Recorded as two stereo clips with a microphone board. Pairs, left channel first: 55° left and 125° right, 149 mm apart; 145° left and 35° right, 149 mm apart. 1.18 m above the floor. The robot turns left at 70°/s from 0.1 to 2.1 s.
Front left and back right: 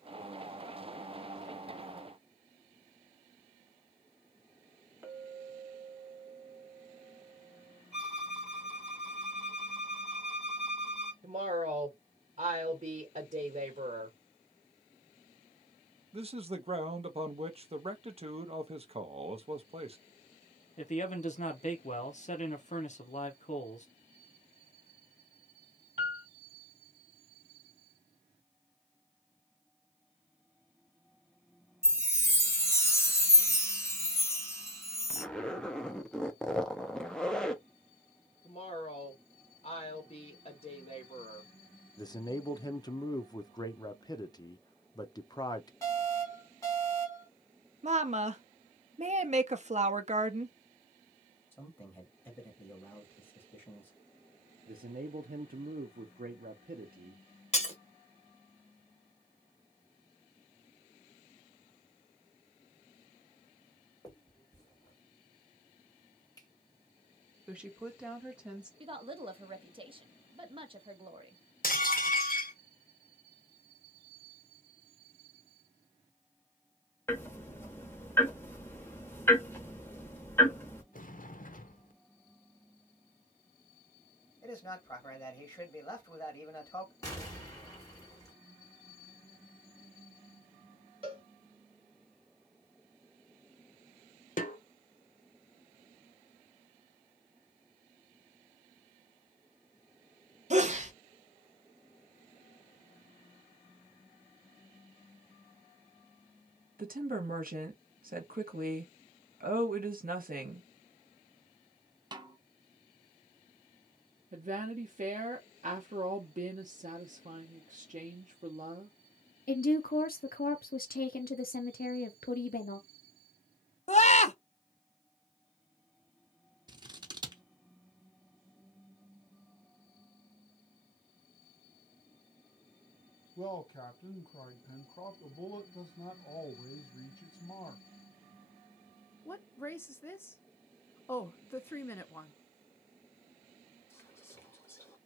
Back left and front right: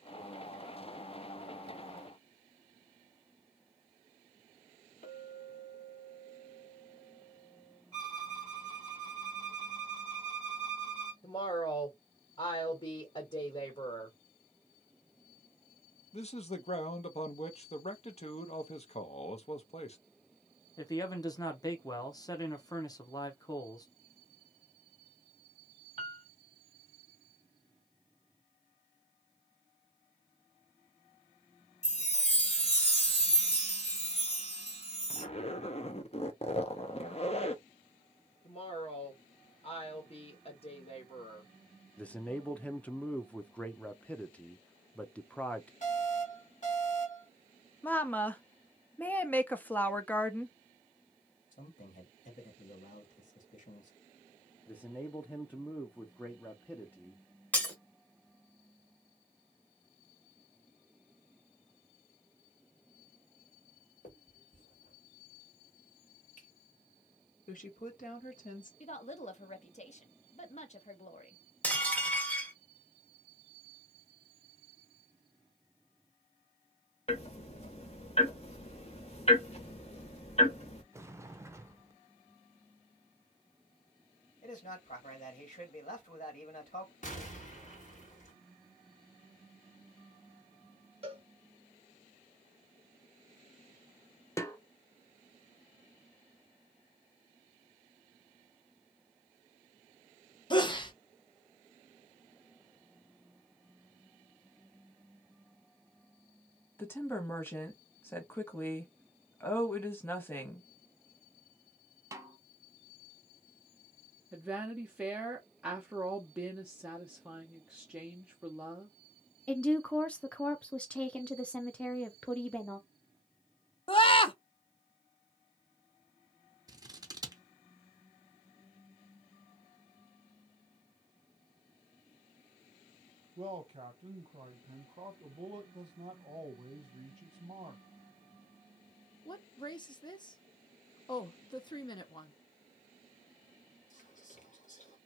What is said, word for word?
Tomorrow, I'll be a day laborer. This is the ground upon which the rectitude of his cause was placed. If the oven does not bake well, set in a furnace of live coals. Tomorrow, I'll be a day laborer. This enabled him to move with great rapidity, but deprived... Mama, may I make a flower garden? Something had evidently aroused his suspicions. This enabled him to move with great rapidity. So she put down her tins. We got little of her reputation, but much of her glory. It is not proper that he should be left without even a token. The timber merchant said quickly, "Oh, it is nothing." Had Vanity Fair, after all, been a satisfying exchange for love? In due course, the corpse was taken to the cemetery of Puri-Beno. Ah! Well, Captain, cried Pencroft, a bullet does not always reach its mark. What race is this? Oh, the three-minute one.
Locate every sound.
5.0 s a clink: 160° left, 1.1 m
7.9 s a violin: 160° right, 1.7 m
11.2 s a woman speaking: 170° right, 1.3 m
16.1 s a man speaking: 170° right, 0.7 m
20.8 s a man speaking: 85° left, 0.8 m
26.0 s a piano: 165° right, 1.7 m
31.8 s a chime: 125° left, 1.5 m
35.1 s a zipper: 140° left, 0.6 m
38.4 s a woman speaking: 100° left, 1.5 m
42.0 s a man speaking: 75° left, 0.5 m
45.8 s an alarm: 120° left, 2.5 m
47.8 s a woman speaking: 140° right, 0.6 m
51.5 s a man speaking: 130° left, 1.7 m
54.7 s a man speaking: 140° right, 0.6 m
57.5 s breaking glass: 70° left, 1.2 m
64.0 s a finger snap: 120° left, 1.7 m
67.5 s a woman speaking: 150° left, 1.2 m
68.8 s a woman speaking: straight behind, 0.9 m
71.6 s dishes clattering: 65° left, 0.9 m
77.1 s ticking: 125° left, 1.1 m
80.9 s a sliding door: 35° left, 0.5 m
84.4 s a man speaking: 120° left, 2.0 m
87.0 s an explosion: 120° left, 1.7 m
91.0 s a cowbell: 75° right, 0.9 m
94.4 s a snare drum: 75° left, 0.7 m
100.5 s a sneeze: 160° right, 0.8 m
106.8 s a woman speaking: 140° right, 1.1 m
112.1 s a snare drum: 90° right, 0.6 m
114.3 s a woman speaking: 115° right, 0.6 m
119.5 s a woman speaking: 65° left, 0.5 m
123.9 s a scream: 95° left, 0.6 m
126.7 s scissors: 85° right, 0.6 m
133.4 s a man speaking: 10° left, 0.8 m
139.2 s a woman speaking: 115° left, 0.6 m
143.9 s whispering: 125° left, 1.3 m